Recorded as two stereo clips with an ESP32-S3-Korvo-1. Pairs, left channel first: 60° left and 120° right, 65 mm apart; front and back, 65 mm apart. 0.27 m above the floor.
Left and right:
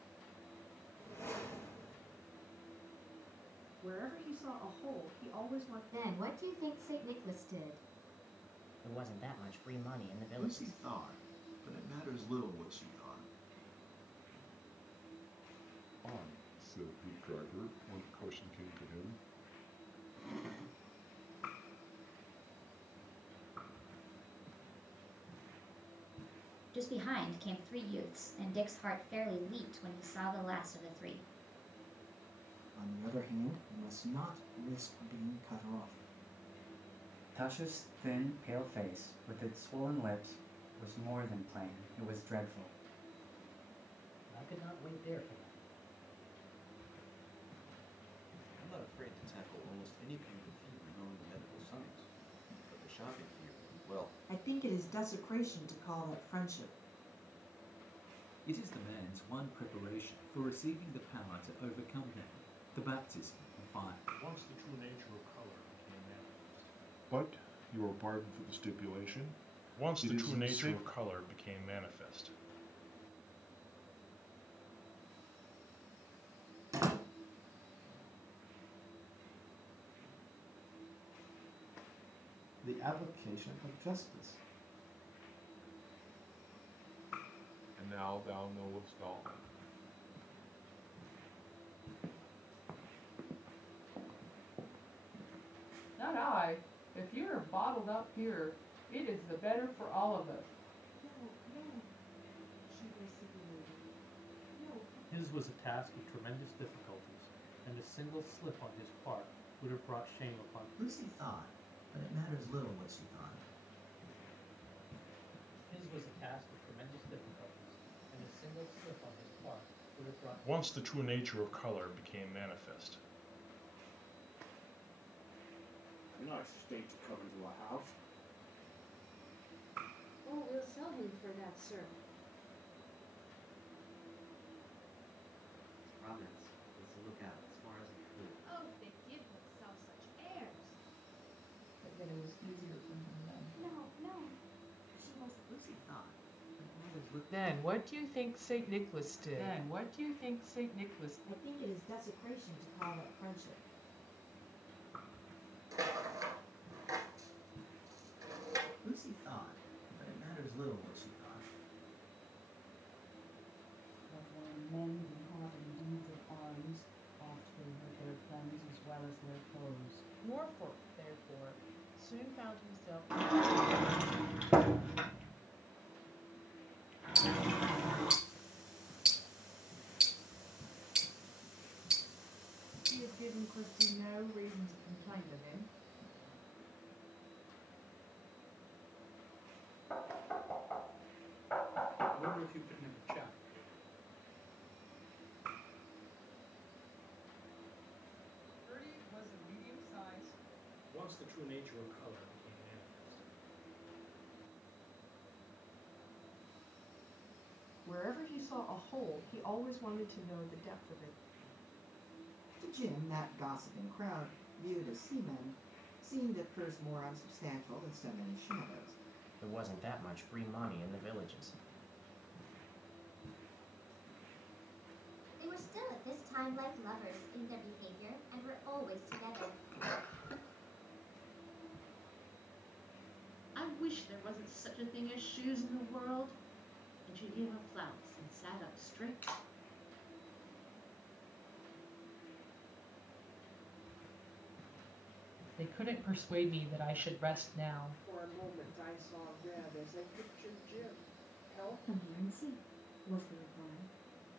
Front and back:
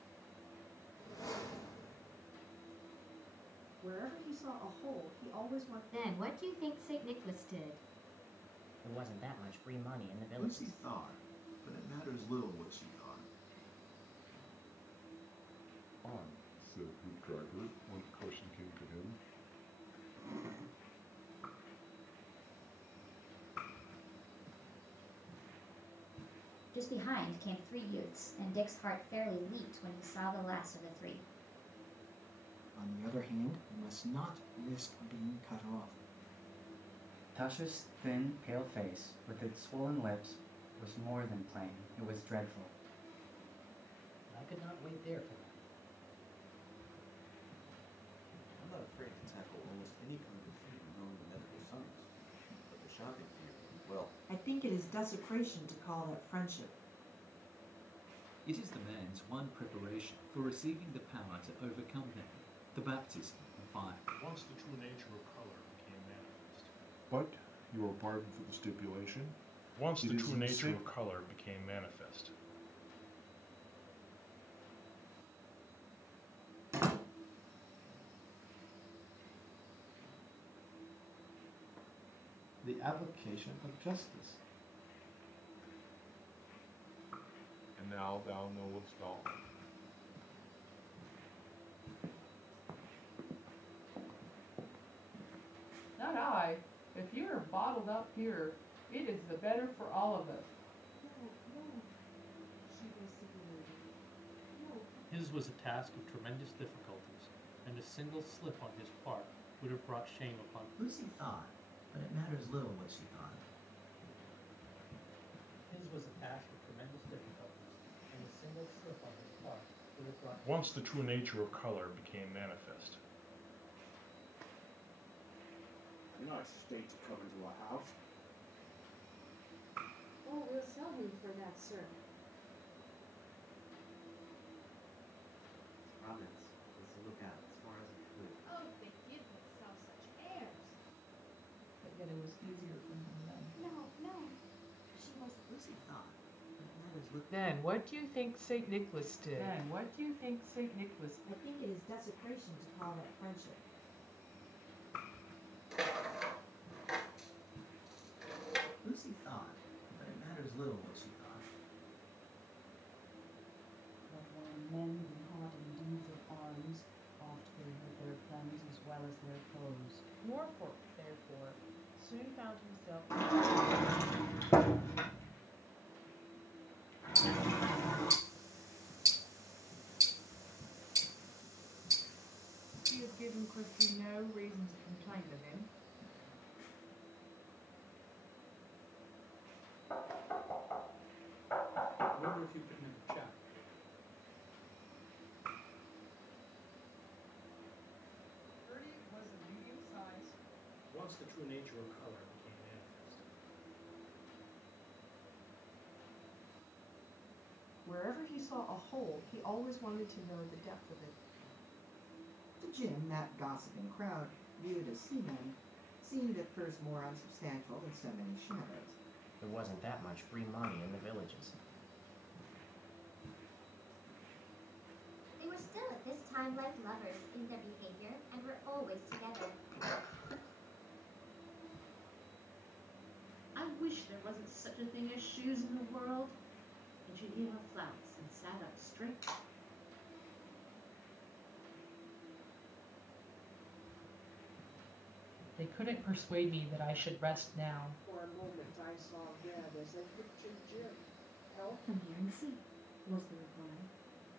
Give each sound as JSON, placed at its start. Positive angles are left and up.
{"t": 0.9, "sound": "a whoosh", "azimuth_deg": 10, "distance_m": 5.0}
{"t": 3.8, "sound": "a woman speaking", "azimuth_deg": 175, "distance_m": 3.0}
{"t": 5.9, "sound": "a woman speaking", "azimuth_deg": -105, "distance_m": 2.0}
{"t": 8.8, "sound": "a man speaking", "azimuth_deg": 125, "distance_m": 1.1}
{"t": 10.4, "sound": "a man speaking", "azimuth_deg": -45, "distance_m": 3.0}
{"t": 16.0, "sound": "a man speaking", "azimuth_deg": -25, "distance_m": 1.2}
{"t": 20.2, "sound": "a drawer", "azimuth_deg": 155, "distance_m": 1.3}
{"t": 26.7, "sound": "a woman speaking", "azimuth_deg": -30, "distance_m": 4.0}
{"t": 32.8, "sound": "a man speaking", "azimuth_deg": -100, "distance_m": 2.5}
{"t": 37.4, "sound": "a man speaking", "azimuth_deg": -130, "distance_m": 1.9}
{"t": 44.3, "sound": "a man speaking", "azimuth_deg": 65, "distance_m": 1.3}
{"t": 48.6, "sound": "a man speaking", "azimuth_deg": -10, "distance_m": 1.9}
{"t": 54.3, "sound": "a woman speaking", "azimuth_deg": 40, "distance_m": 2.5}
{"t": 58.5, "sound": "a man speaking", "azimuth_deg": 105, "distance_m": 2.0}
{"t": 64.2, "sound": "a man speaking", "azimuth_deg": -85, "distance_m": 2.0}
{"t": 67.1, "sound": "a man speaking", "azimuth_deg": -175, "distance_m": 1.2}
{"t": 69.8, "sound": "a man speaking", "azimuth_deg": -50, "distance_m": 1.0}
{"t": 76.7, "sound": "a door slam", "azimuth_deg": -145, "distance_m": 2.0}
{"t": 82.6, "sound": "a man speaking", "azimuth_deg": -125, "distance_m": 2.5}
{"t": 87.8, "sound": "a man speaking", "azimuth_deg": -65, "distance_m": 1.5}
{"t": 92.0, "sound": "footsteps", "azimuth_deg": 150, "distance_m": 1.7}
{"t": 96.0, "sound": "a woman speaking", "azimuth_deg": 30, "distance_m": 1.3}
{"t": 100.9, "sound": "a woman speaking", "azimuth_deg": -20, "distance_m": 3.0}
{"t": 105.1, "sound": "a man speaking", "azimuth_deg": 85, "distance_m": 1.5}
{"t": 110.8, "sound": "a man speaking", "azimuth_deg": -115, "distance_m": 3.0}
{"t": 115.7, "sound": "a man speaking", "azimuth_deg": -40, "distance_m": 5.0}
{"t": 120.4, "sound": "a man speaking", "azimuth_deg": 160, "distance_m": 1.2}
{"t": 126.2, "sound": "a man speaking", "azimuth_deg": 15, "distance_m": 4.5}
{"t": 130.2, "sound": "a woman speaking", "azimuth_deg": 135, "distance_m": 3.5}
{"t": 135.8, "sound": "a man speaking", "azimuth_deg": -45, "distance_m": 5.0}
{"t": 138.4, "sound": "a woman speaking", "azimuth_deg": -20, "distance_m": 4.0}
{"t": 141.8, "sound": "a woman speaking", "azimuth_deg": 120, "distance_m": 2.5}
{"t": 143.6, "sound": "a woman speaking", "azimuth_deg": -75, "distance_m": 2.5}
{"t": 145.5, "sound": "a man speaking", "azimuth_deg": 0, "distance_m": 2.0}
{"t": 147.3, "sound": "a woman speaking", "azimuth_deg": -30, "distance_m": 1.1}
{"t": 149.4, "sound": "a woman speaking", "azimuth_deg": 160, "distance_m": 1.5}
{"t": 151.3, "sound": "a woman speaking", "azimuth_deg": 20, "distance_m": 2.0}
{"t": 155.7, "sound": "a rattle", "azimuth_deg": -100, "distance_m": 1.9}
{"t": 158.8, "sound": "a man speaking", "azimuth_deg": -60, "distance_m": 4.0}
{"t": 164.1, "sound": "a woman speaking", "azimuth_deg": 80, "distance_m": 1.2}
{"t": 170.2, "sound": "a woman speaking", "azimuth_deg": 135, "distance_m": 1.1}
{"t": 173.1, "sound": "a sliding door", "azimuth_deg": -45, "distance_m": 3.5}
{"t": 177.2, "sound": "ticking", "azimuth_deg": 165, "distance_m": 3.5}
{"t": 182.9, "sound": "a woman speaking", "azimuth_deg": -115, "distance_m": 2.5}
{"t": 189.9, "sound": "knocking", "azimuth_deg": 5, "distance_m": 0.9}
{"t": 192.1, "sound": "a man speaking", "azimuth_deg": -20, "distance_m": 4.5}
{"t": 198.7, "sound": "a woman speaking", "azimuth_deg": -35, "distance_m": 5.0}
{"t": 200.9, "sound": "a man speaking", "azimuth_deg": -55, "distance_m": 4.0}
{"t": 207.9, "sound": "a woman speaking", "azimuth_deg": 15, "distance_m": 2.5}
{"t": 212.6, "sound": "a man speaking", "azimuth_deg": -140, "distance_m": 2.5}
{"t": 219.4, "sound": "a man speaking", "azimuth_deg": -30, "distance_m": 1.3}
{"t": 225.4, "sound": "a woman speaking", "azimuth_deg": -145, "distance_m": 3.5}
{"t": 229.1, "sound": "a sneeze", "azimuth_deg": 5, "distance_m": 3.0}
{"t": 233.6, "sound": "a woman speaking", "azimuth_deg": 135, "distance_m": 3.5}
{"t": 239.2, "sound": "a clap", "azimuth_deg": 5, "distance_m": 3.0}
{"t": 245.6, "sound": "a woman speaking", "azimuth_deg": -155, "distance_m": 1.5}
{"t": 248.1, "sound": "a woman speaking", "azimuth_deg": 0, "distance_m": 5.0}
{"t": 251.9, "sound": "a woman speaking", "azimuth_deg": 115, "distance_m": 4.0}